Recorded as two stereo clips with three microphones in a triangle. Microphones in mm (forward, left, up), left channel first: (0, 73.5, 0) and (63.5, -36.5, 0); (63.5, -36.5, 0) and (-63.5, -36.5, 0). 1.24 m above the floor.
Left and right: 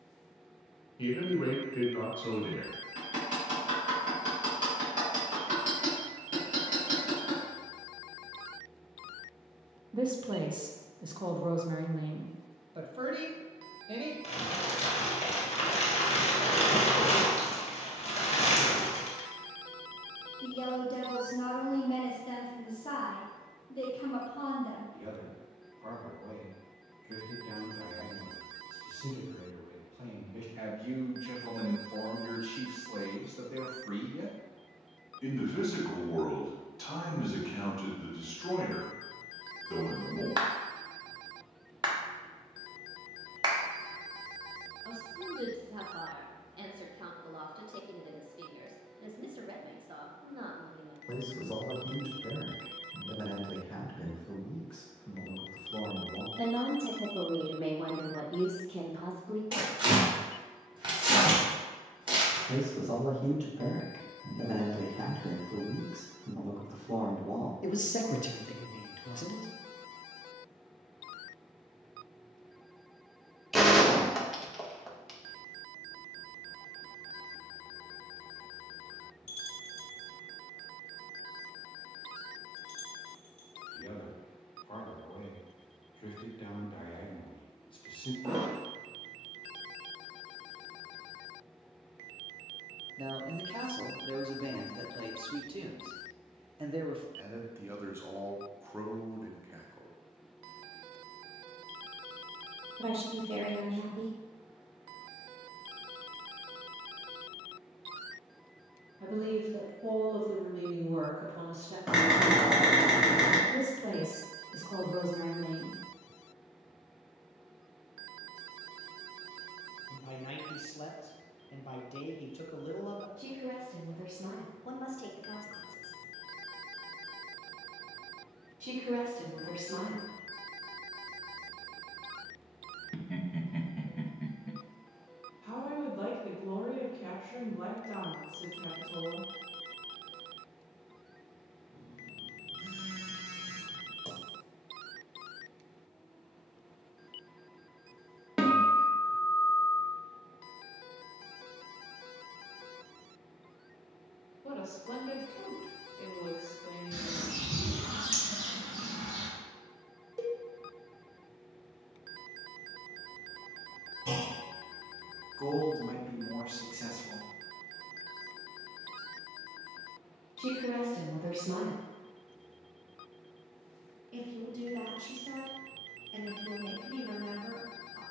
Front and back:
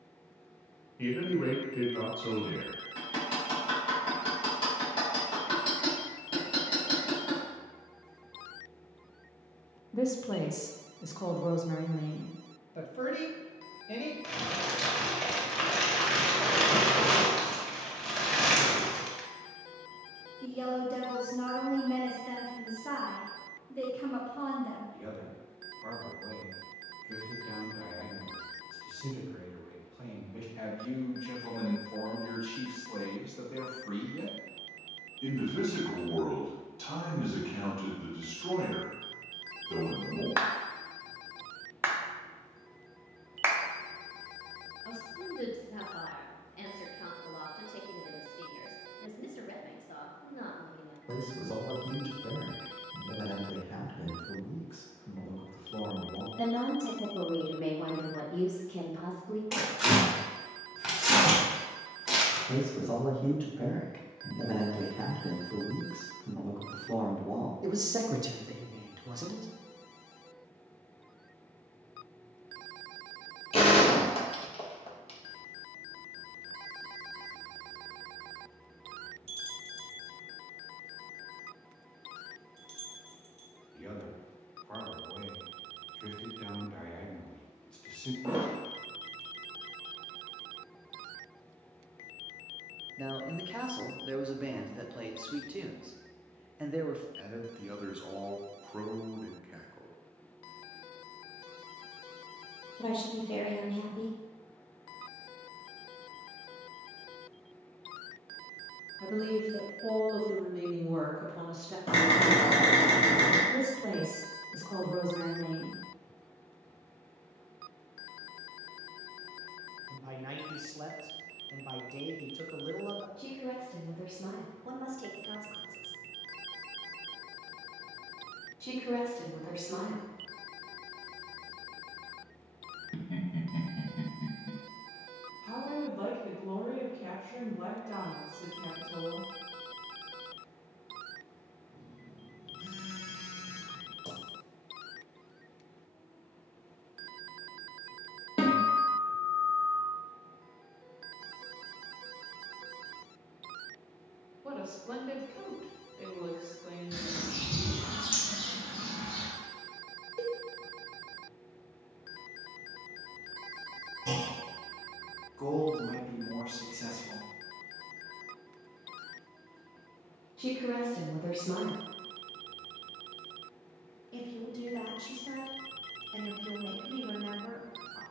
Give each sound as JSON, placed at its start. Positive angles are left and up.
{"t": 1.0, "sound": "a man speaking", "azimuth_deg": 70, "distance_m": 0.9}
{"t": 3.0, "sound": "hammering", "azimuth_deg": -50, "distance_m": 1.5}
{"t": 9.9, "sound": "a woman speaking", "azimuth_deg": -40, "distance_m": 0.5}
{"t": 12.8, "sound": "a woman speaking", "azimuth_deg": -15, "distance_m": 0.5}
{"t": 14.2, "sound": "crumpling", "azimuth_deg": 85, "distance_m": 0.9}
{"t": 20.4, "sound": "a woman speaking", "azimuth_deg": 70, "distance_m": 0.7}
{"t": 24.9, "sound": "a man speaking", "azimuth_deg": -90, "distance_m": 1.3}
{"t": 30.6, "sound": "a man speaking", "azimuth_deg": -35, "distance_m": 1.7}
{"t": 35.2, "sound": "a man speaking", "azimuth_deg": 30, "distance_m": 1.8}
{"t": 40.4, "sound": "a clap", "azimuth_deg": -110, "distance_m": 0.5}
{"t": 44.9, "sound": "a woman speaking", "azimuth_deg": -5, "distance_m": 0.7}
{"t": 51.1, "sound": "a man speaking", "azimuth_deg": 35, "distance_m": 1.4}
{"t": 56.4, "sound": "a woman speaking", "azimuth_deg": -15, "distance_m": 1.3}
{"t": 59.5, "sound": "tearing paper", "azimuth_deg": -95, "distance_m": 1.0}
{"t": 62.5, "sound": "a man speaking", "azimuth_deg": -80, "distance_m": 1.1}
{"t": 67.6, "sound": "a man speaking", "azimuth_deg": 120, "distance_m": 0.5}
{"t": 73.5, "sound": "a gunshot", "azimuth_deg": 30, "distance_m": 0.6}
{"t": 79.3, "sound": "a bell", "azimuth_deg": 145, "distance_m": 0.9}
{"t": 83.8, "sound": "a man speaking", "azimuth_deg": 80, "distance_m": 0.9}
{"t": 88.2, "sound": "a thud", "azimuth_deg": -110, "distance_m": 0.9}
{"t": 93.0, "sound": "a man speaking", "azimuth_deg": -100, "distance_m": 0.5}
{"t": 97.2, "sound": "a man speaking", "azimuth_deg": -105, "distance_m": 0.5}
{"t": 102.8, "sound": "a woman speaking", "azimuth_deg": -40, "distance_m": 0.9}
{"t": 109.0, "sound": "a woman speaking", "azimuth_deg": -90, "distance_m": 1.5}
{"t": 111.9, "sound": "typing on a keyboard", "azimuth_deg": 25, "distance_m": 1.0}
{"t": 113.5, "sound": "a woman speaking", "azimuth_deg": -80, "distance_m": 1.1}
{"t": 119.9, "sound": "a man speaking", "azimuth_deg": 125, "distance_m": 0.6}
{"t": 123.2, "sound": "a woman speaking", "azimuth_deg": -55, "distance_m": 0.9}
{"t": 124.7, "sound": "a woman speaking", "azimuth_deg": 150, "distance_m": 0.5}
{"t": 128.6, "sound": "a woman speaking", "azimuth_deg": -70, "distance_m": 1.6}
{"t": 132.9, "sound": "laughter", "azimuth_deg": 35, "distance_m": 0.6}
{"t": 135.4, "sound": "a woman speaking", "azimuth_deg": 30, "distance_m": 1.3}
{"t": 141.7, "sound": "a phone buzzing", "azimuth_deg": -20, "distance_m": 1.0}
{"t": 144.1, "sound": "a dropped coin", "azimuth_deg": -165, "distance_m": 0.8}
{"t": 148.4, "sound": "a guitar", "azimuth_deg": 25, "distance_m": 0.8}
{"t": 154.4, "sound": "a woman speaking", "azimuth_deg": 100, "distance_m": 0.9}
{"t": 156.9, "sound": "a bird", "azimuth_deg": -50, "distance_m": 1.1}
{"t": 160.2, "sound": "a cowbell", "azimuth_deg": -120, "distance_m": 0.7}
{"t": 164.1, "sound": "a clunk", "azimuth_deg": -125, "distance_m": 0.5}
{"t": 165.4, "sound": "a man speaking", "azimuth_deg": 20, "distance_m": 1.6}
{"t": 170.4, "sound": "a woman speaking", "azimuth_deg": -55, "distance_m": 1.0}
{"t": 174.1, "sound": "a woman speaking", "azimuth_deg": -60, "distance_m": 1.4}